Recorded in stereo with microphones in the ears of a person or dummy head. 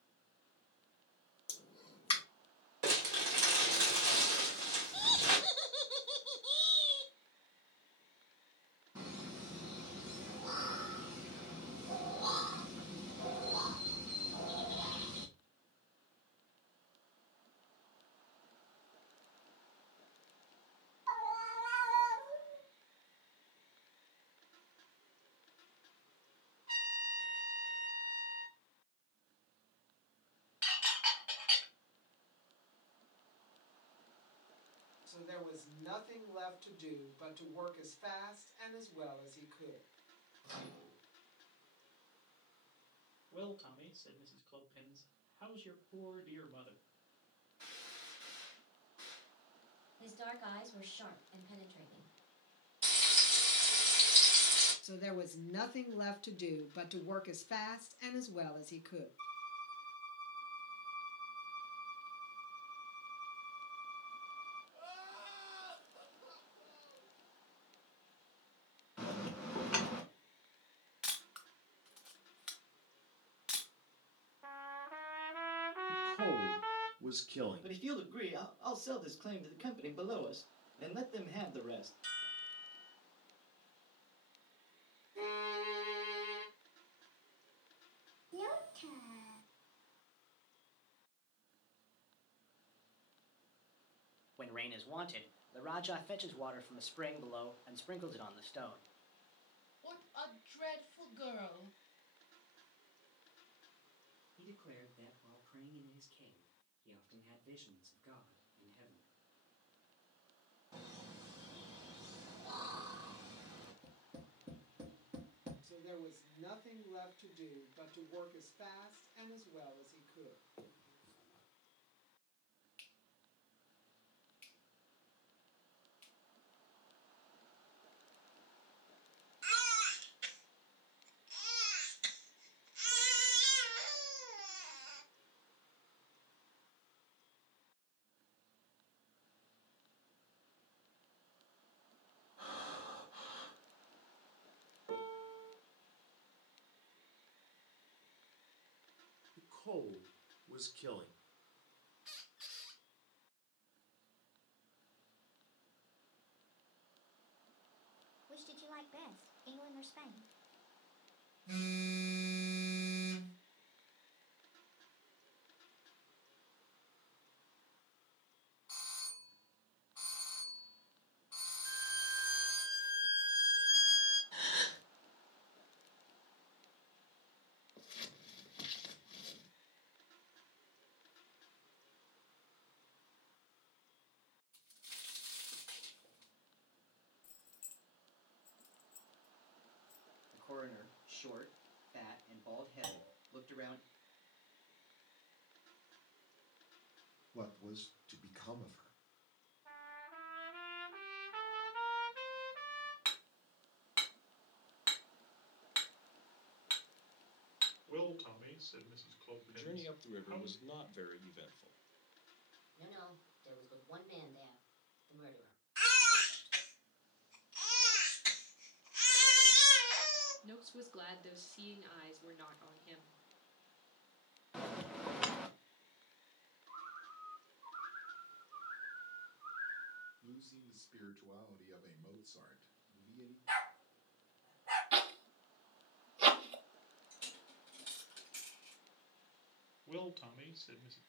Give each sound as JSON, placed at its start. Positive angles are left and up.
{"t": 1.5, "sound": "a pop", "side_deg": 25, "distance_m": 0.5}
{"t": 2.8, "sound": "crumpling", "side_deg": -40, "distance_m": 1.8}
{"t": 4.9, "sound": "laughter", "side_deg": 5, "distance_m": 0.6}
{"t": 8.9, "sound": "laughter", "side_deg": -10, "distance_m": 2.0}
{"t": 21.1, "sound": "a scream", "side_deg": -30, "distance_m": 3.0}
{"t": 26.7, "sound": "a trumpet", "side_deg": -35, "distance_m": 1.6}
{"t": 30.6, "sound": "dishes clattering", "side_deg": -10, "distance_m": 2.0}
{"t": 35.1, "sound": "a woman speaking", "side_deg": -25, "distance_m": 3.5}
{"t": 40.4, "sound": "a microwave", "side_deg": -45, "distance_m": 1.7}
{"t": 43.3, "sound": "a man speaking", "side_deg": -30, "distance_m": 2.5}
{"t": 47.6, "sound": "a gunshot", "side_deg": -40, "distance_m": 3.5}
{"t": 50.0, "sound": "a woman speaking", "side_deg": -40, "distance_m": 3.0}
{"t": 52.8, "sound": "frying", "side_deg": -30, "distance_m": 2.5}
{"t": 54.8, "sound": "a woman speaking", "side_deg": 60, "distance_m": 0.5}
{"t": 59.2, "sound": "a violin", "side_deg": -35, "distance_m": 1.9}
{"t": 64.7, "sound": "crying", "side_deg": -15, "distance_m": 1.3}
{"t": 69.0, "sound": "a bell", "side_deg": 0, "distance_m": 1.7}
{"t": 71.0, "sound": "a camera shutter", "side_deg": -5, "distance_m": 0.7}
{"t": 74.4, "sound": "a trumpet", "side_deg": -5, "distance_m": 0.5}
{"t": 75.9, "sound": "a woman speaking", "side_deg": -45, "distance_m": 0.5}
{"t": 77.6, "sound": "a man speaking", "side_deg": -30, "distance_m": 2.0}
{"t": 82.0, "sound": "a chime", "side_deg": -35, "distance_m": 3.0}
{"t": 85.2, "sound": "a violin", "side_deg": -45, "distance_m": 3.5}
{"t": 88.3, "sound": "a child speaking", "side_deg": -65, "distance_m": 1.1}
{"t": 94.4, "sound": "a man speaking", "side_deg": 10, "distance_m": 0.7}
{"t": 99.8, "sound": "a woman speaking", "side_deg": 45, "distance_m": 0.9}
{"t": 104.4, "sound": "a man speaking", "side_deg": -25, "distance_m": 2.0}
{"t": 110.7, "sound": "laughter", "side_deg": -20, "distance_m": 1.0}
{"t": 113.8, "sound": "tapping", "side_deg": -20, "distance_m": 3.5}
{"t": 115.6, "sound": "a woman speaking", "side_deg": -45, "distance_m": 3.0}
{"t": 120.6, "sound": "a finger snap", "side_deg": 10, "distance_m": 0.8}
{"t": 129.4, "sound": "a baby crying", "side_deg": -55, "distance_m": 0.9}
{"t": 142.4, "sound": "breathing", "side_deg": -25, "distance_m": 3.5}
{"t": 144.9, "sound": "a piano", "side_deg": -65, "distance_m": 1.1}
{"t": 149.4, "sound": "a woman speaking", "side_deg": -65, "distance_m": 0.9}
{"t": 152.1, "sound": "a squeak", "side_deg": -5, "distance_m": 0.8}
{"t": 158.3, "sound": "a woman speaking", "side_deg": -5, "distance_m": 0.7}
{"t": 161.5, "sound": "a phone buzzing", "side_deg": -45, "distance_m": 1.8}
{"t": 168.7, "sound": "a doorbell", "side_deg": 10, "distance_m": 1.4}
{"t": 171.7, "sound": "a violin", "side_deg": -15, "distance_m": 0.5}
{"t": 174.3, "sound": "a gasp", "side_deg": -35, "distance_m": 4.0}
{"t": 177.8, "sound": "scissors", "side_deg": 30, "distance_m": 0.7}
{"t": 184.5, "sound": "a crack", "side_deg": -15, "distance_m": 3.5}
{"t": 187.2, "sound": "keys jangling", "side_deg": 55, "distance_m": 1.0}
{"t": 190.3, "sound": "a man speaking", "side_deg": -40, "distance_m": 2.0}
{"t": 192.8, "sound": "a clunk", "side_deg": -70, "distance_m": 0.7}
{"t": 197.3, "sound": "a man speaking", "side_deg": 10, "distance_m": 0.7}
{"t": 199.7, "sound": "a trumpet", "side_deg": -15, "distance_m": 2.5}
{"t": 203.1, "sound": "hammering", "side_deg": 10, "distance_m": 1.4}
{"t": 207.9, "sound": "a man speaking", "side_deg": -25, "distance_m": 3.5}
{"t": 209.5, "sound": "a man speaking", "side_deg": 25, "distance_m": 0.6}
{"t": 212.8, "sound": "a woman speaking", "side_deg": -35, "distance_m": 3.5}
{"t": 215.8, "sound": "a baby crying", "side_deg": -20, "distance_m": 3.5}
{"t": 220.4, "sound": "a woman speaking", "side_deg": -5, "distance_m": 0.7}
{"t": 224.5, "sound": "a bell", "side_deg": 0, "distance_m": 0.5}
{"t": 226.7, "sound": "a bird", "side_deg": -25, "distance_m": 1.4}
{"t": 230.2, "sound": "a man speaking", "side_deg": -15, "distance_m": 1.3}
{"t": 233.5, "sound": "a dog barking", "side_deg": -40, "distance_m": 2.0}
{"t": 234.9, "sound": "a zipper", "side_deg": -30, "distance_m": 0.6}
{"t": 237.1, "sound": "a dropped coin", "side_deg": -25, "distance_m": 2.5}
{"t": 239.9, "sound": "a man speaking", "side_deg": 0, "distance_m": 0.9}